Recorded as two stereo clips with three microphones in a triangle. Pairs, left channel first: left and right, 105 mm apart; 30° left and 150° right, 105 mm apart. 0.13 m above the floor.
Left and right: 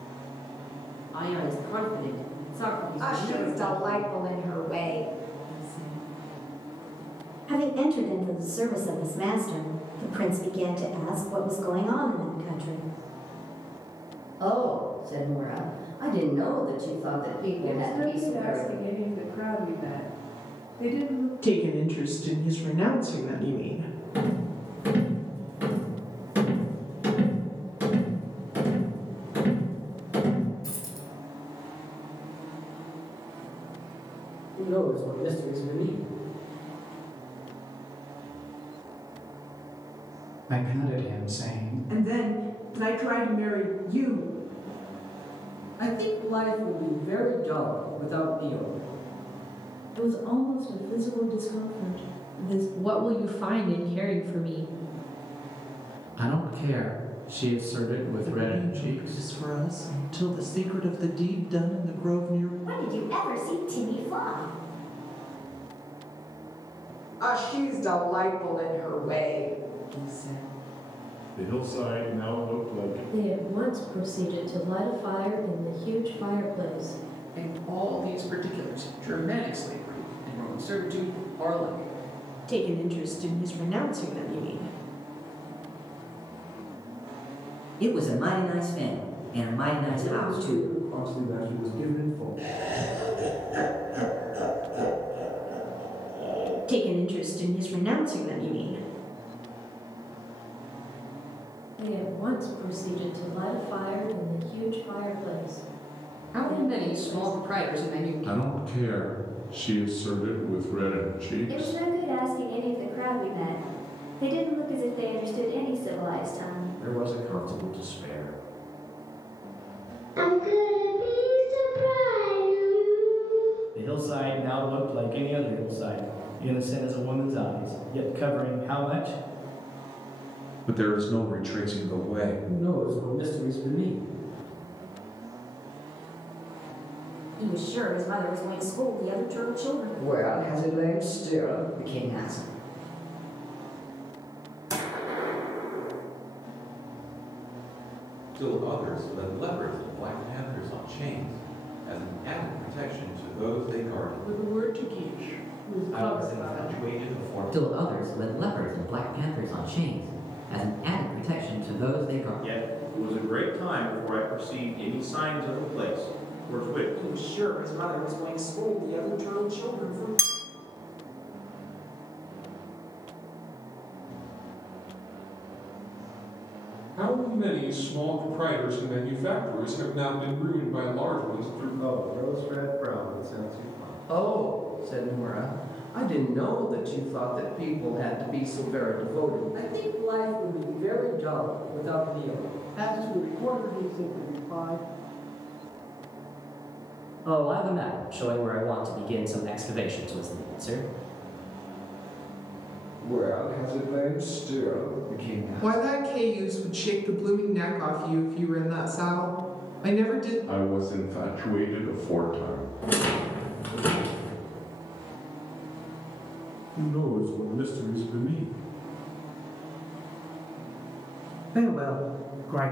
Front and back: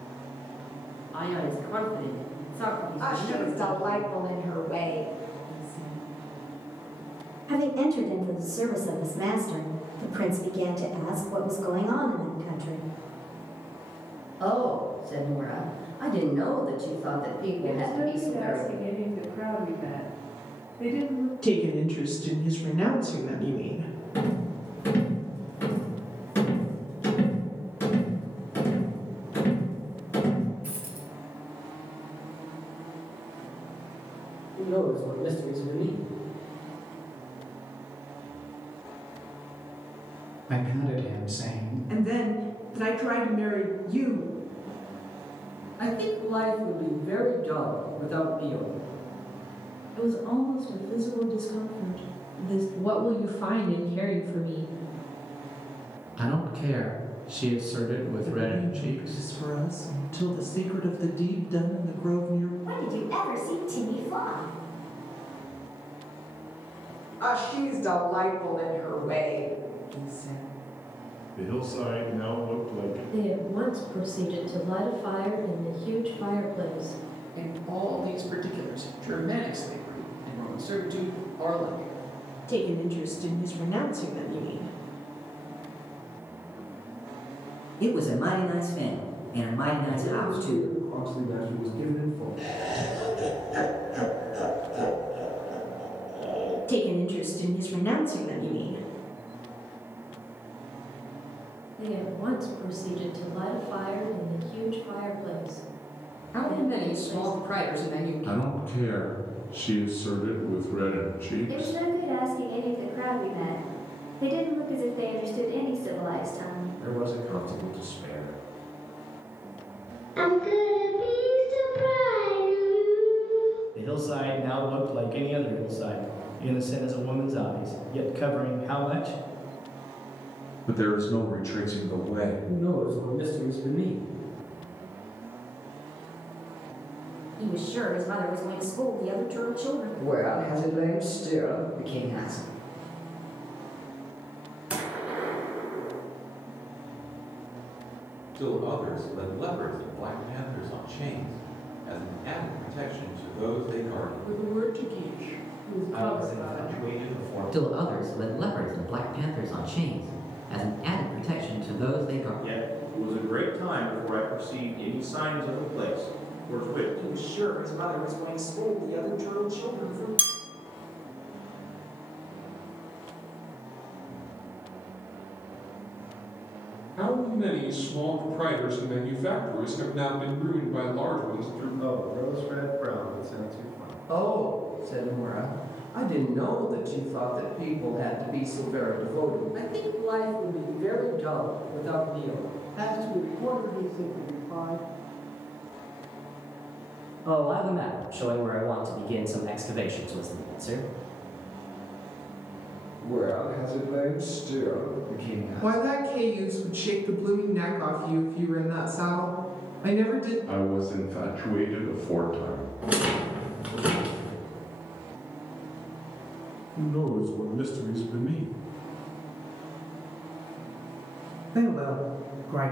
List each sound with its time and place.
1.1 s a man speaking: 95° left, 1.3 m
3.0 s a woman speaking: straight ahead, 1.3 m
7.5 s a woman speaking: 165° right, 1.8 m
14.4 s a woman speaking: 60° right, 1.9 m
17.6 s a woman speaking: 105° left, 1.4 m
21.4 s a woman speaking: 105° left, 1.1 m
24.1 s a rattle: 30° right, 1.7 m
30.6 s a dropped coin: 140° left, 0.8 m
34.6 s a man speaking: 45° left, 1.9 m
40.5 s a man speaking: 60° right, 1.5 m
41.9 s a woman speaking: 65° right, 1.1 m
45.8 s a man speaking: 85° left, 1.3 m
50.0 s a woman speaking: 95° left, 1.4 m
52.8 s a woman speaking: straight ahead, 1.1 m
56.2 s a man speaking: 85° right, 1.1 m
58.2 s a woman speaking: 5° right, 1.1 m
62.6 s a woman speaking: 25° left, 1.8 m
67.2 s a woman speaking: 80° left, 1.7 m
71.4 s a man speaking: 95° left, 1.0 m
73.1 s a woman speaking: 75° right, 1.6 m
77.3 s a man speaking: 145° right, 1.4 m
82.5 s a woman speaking: 5° left, 1.1 m
87.8 s a man speaking: 20° left, 1.4 m
89.8 s a man speaking: 140° right, 1.9 m
92.4 s laughter: 70° right, 1.1 m
96.7 s a woman speaking: 20° right, 1.3 m
101.8 s a woman speaking: 130° left, 1.3 m
106.3 s a man speaking: 20° right, 1.3 m
108.2 s a man speaking: 20° left, 1.5 m
111.5 s a woman speaking: 110° right, 1.4 m
116.8 s a man speaking: 130° right, 1.6 m
120.2 s singing: 50° right, 0.9 m
123.8 s a man speaking: 55° right, 1.1 m
130.7 s a man speaking: 5° left, 1.2 m
132.5 s a man speaking: 90° right, 1.9 m
137.4 s a woman speaking: 85° right, 1.3 m
140.0 s a man speaking: 120° left, 1.6 m
144.7 s a gunshot: 85° right, 0.9 m
148.4 s a man speaking: 120° right, 1.7 m
154.2 s a woman speaking: 150° right, 1.1 m
155.9 s a man speaking: 150° left, 1.8 m
157.5 s a man speaking: 75° right, 1.2 m
162.4 s a man speaking: 175° left, 1.3 m
166.9 s a woman speaking: 115° right, 1.6 m
170.2 s a bell: 150° right, 0.7 m
177.0 s a man speaking: 55° right, 1.5 m
181.8 s a man speaking: 65° right, 1.3 m
184.1 s a woman speaking: 165° left, 1.3 m
189.5 s a man speaking: 55° right, 1.6 m
192.8 s a man speaking: 160° right, 1.5 m
197.2 s a man speaking: 170° right, 1.2 m
203.0 s a man speaking: 35° right, 2.0 m
205.6 s a woman speaking: straight behind, 1.1 m
210.5 s a man speaking: 105° left, 1.3 m
212.8 s a rattle: 145° left, 0.9 m
216.8 s a man speaking: 65° right, 1.1 m
221.5 s a man speaking: 155° right, 1.2 m